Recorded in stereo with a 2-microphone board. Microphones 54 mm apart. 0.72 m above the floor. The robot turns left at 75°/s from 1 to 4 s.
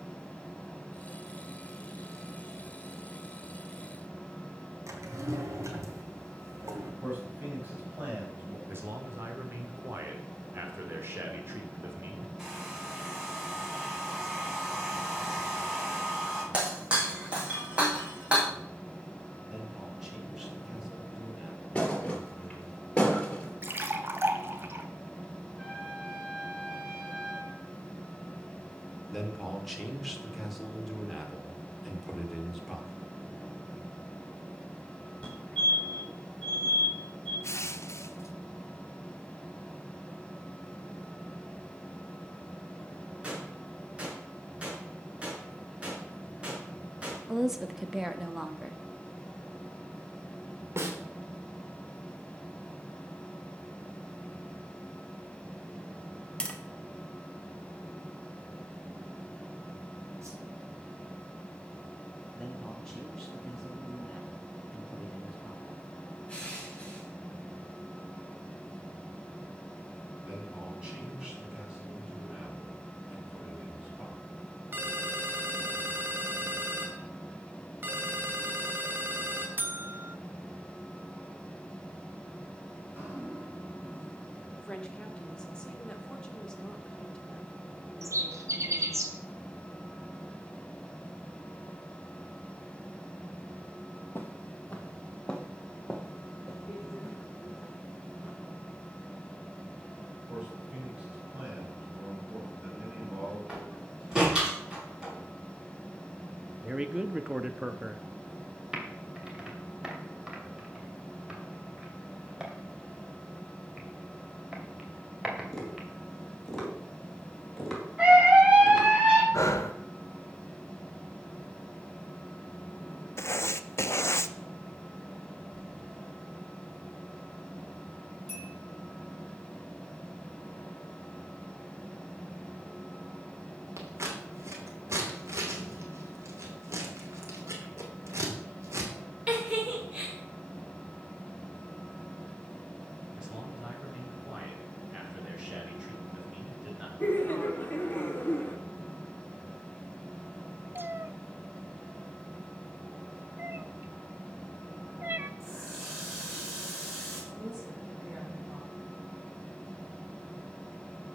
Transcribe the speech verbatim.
Of course, Phoenix's plan was, as long as I remained quiet after their shabby treatment of me. Then I'll change the things that we do now. Then Paul changed the castle into an apple and put it in his pocket. Elizabeth could bear it no longer. Then Paul changed the castle into an apple and put it in his pocket. Then Paul changed the castle into an apple and put it in his pocket. French captains, seeing that fortune was not kind to them. Of course, Phoenix's plan was more important than any law. Very good, recorded Perker.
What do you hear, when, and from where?
4.9 s a drawer: 70° right (ahead or behind), 2 m
7.0 s a man speaking: 40° right (ahead or behind), 4.5 m
8.7 s a man speaking: 50° right (ahead or behind), 2 m
12.4 s a hair dryer: 10° right (ahead or behind), 4 m
16.5 s breaking glass: 25° right (ahead or behind), 4.5 m
19.4 s a man speaking: 10° right (ahead or behind), 3 m
21.8 s a thud: 25° left (ahead or behind), 3 m
23.6 s a splash: 45° right (ahead or behind), 1.2 m
25.6 s a trumpet: 5° left (ahead or behind), 3 m
29.1 s a man speaking: centre (ahead or behind), 2.5 m
35.2 s a fire alarm: 20° left (ahead or behind), 4 m
37.4 s crushing: 60° left (ahead or behind), 0.5 m
43.2 s a gunshot: 20° right (ahead or behind), 4 m
47.3 s a woman speaking: 10° right (ahead or behind), 1.2 m
50.8 s a snare drum: 55° right (ahead or behind), 2.5 m
56.4 s tapping: 20° left (ahead or behind), 1.2 m
60.2 s a whoosh: 65° right (ahead or behind), 3 m
62.4 s a man speaking: 10° left (ahead or behind), 1.1 m
66.3 s crushing: 20° left (ahead or behind), 4.5 m
70.2 s a man speaking: 15° right (ahead or behind), 6 m
74.7 s a ringtone: 40° right (ahead or behind), 2 m
79.6 s a buzzer: 40° right (ahead or behind), 0.9 m
82.8 s dripping: 35° right (ahead or behind), 4.5 m
84.6 s a woman speaking: 15° left (ahead or behind), 2 m
88.0 s a bird: 75° right (ahead or behind), 1.6 m
94.2 s footsteps: 45° left (ahead or behind), 1.4 m; by 98.4 s 5° right (ahead or behind), 3.5 m
100.3 s a man speaking: 20° right (ahead or behind), 4.5 m
103.5 s a door slam: 15° right (ahead or behind), 5.5 m
106.6 s a man speaking: 20° right (ahead or behind), 0.9 m
108.7 s typing on a keyboard: 15° right (ahead or behind), 2.5 m
115.5 s tapping: centre (ahead or behind), 4 m
118.0 s a scream: 20° right (ahead or behind), 6.5 m
119.3 s breathing: 80° left, 1.0 m
123.2 s writing: 60° left (ahead or behind), 0.5 m
125.5 s chewing: 40° right (ahead or behind), 2.5 m
128.3 s a bell: 5° right (ahead or behind), 6 m
133.8 s scissors: 65° right (ahead or behind), 2.5 m
139.3 s a giggle: 25° right (ahead or behind), 3 m
143.2 s a man speaking: 15° right (ahead or behind), 4 m
147.0 s laughter: 40° left (ahead or behind), 1.6 m
150.8 s a cat meowing: 45° right (ahead or behind), 0.5 m
155.4 s a running tap: 10° right (ahead or behind), 5.5 m
157.3 s a woman speaking: 10° right (ahead or behind), 5 m